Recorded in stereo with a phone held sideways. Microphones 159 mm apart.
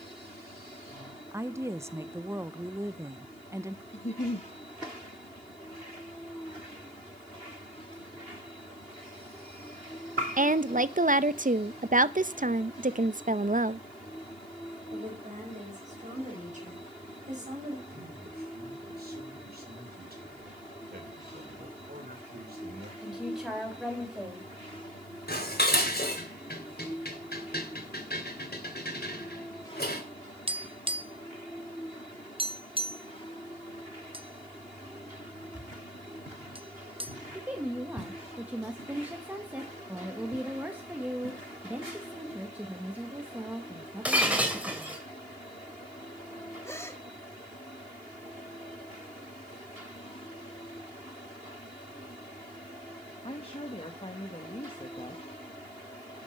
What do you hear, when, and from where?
1.3 s a woman speaking: 15° right (ahead or behind), 0.6 m
3.9 s a giggle: 40° left (ahead or behind), 0.8 m
10.4 s a woman speaking: 55° right (ahead or behind), 0.6 m
14.9 s a woman speaking: 50° right (ahead or behind), 5.5 m
17.9 s a man speaking: 75° right (ahead or behind), 3 m
23.0 s a woman speaking: 5° right (ahead or behind), 6 m
25.3 s dishes clattering: 85° left, 2.5 m
30.5 s tapping: 35° right (ahead or behind), 0.9 m
37.4 s a woman speaking: 10° right (ahead or behind), 1.3 m
44.0 s breaking glass: 10° right (ahead or behind), 2.5 m
46.6 s a gasp: 15° left (ahead or behind), 1.4 m
53.2 s a woman speaking: 35° left (ahead or behind), 1.1 m